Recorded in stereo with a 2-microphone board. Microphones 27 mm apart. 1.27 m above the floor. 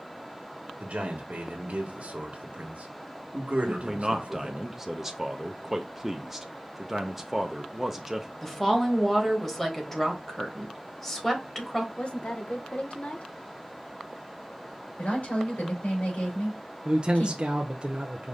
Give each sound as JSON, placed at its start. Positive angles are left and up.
{"t": 0.8, "sound": "a man speaking", "side_deg": -65, "distance_m": 1.3}
{"t": 3.7, "sound": "a man speaking", "side_deg": -10, "distance_m": 0.6}
{"t": 8.4, "sound": "a woman speaking", "side_deg": 10, "distance_m": 1.4}
{"t": 12.0, "sound": "a woman speaking", "side_deg": 50, "distance_m": 0.9}
{"t": 15.0, "sound": "a woman speaking", "side_deg": 65, "distance_m": 3.0}
{"t": 16.9, "sound": "a man speaking", "side_deg": -40, "distance_m": 0.6}